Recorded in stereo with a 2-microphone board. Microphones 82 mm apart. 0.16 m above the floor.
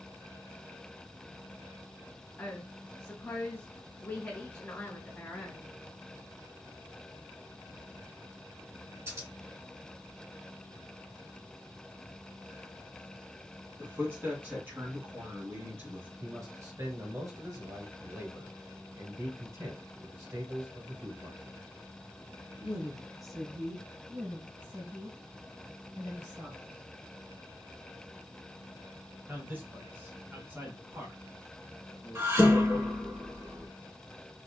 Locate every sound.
2.4 s a woman speaking: 20° left (ahead or behind), 1.6 m
9.1 s scissors: 35° right (ahead or behind), 2 m
13.8 s a man speaking: 25° right (ahead or behind), 1.6 m
16.2 s a man speaking: 45° right (ahead or behind), 2 m
22.6 s a woman speaking: centre (ahead or behind), 1.1 m
24.1 s a woman speaking: 45° right (ahead or behind), 2 m
29.3 s a man speaking: 25° right (ahead or behind), 1.2 m
32.1 s dishes clattering: 35° right (ahead or behind), 1.2 m